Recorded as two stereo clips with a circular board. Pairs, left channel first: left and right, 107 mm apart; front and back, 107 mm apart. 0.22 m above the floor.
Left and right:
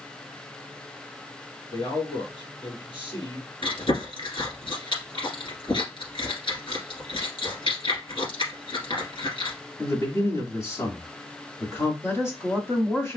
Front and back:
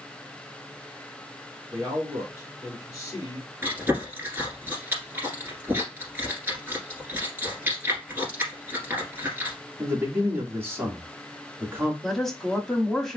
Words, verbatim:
They all looked, and could see in the beginning of the summer, the come, let us go up and worship.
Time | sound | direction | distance
1.7 | a man speaking | 110° left | 2.5 m
3.6 | chewing | 115° left | 1.8 m
9.8 | a man speaking | 130° left | 1.8 m
12.0 | a woman speaking | 80° left | 1.1 m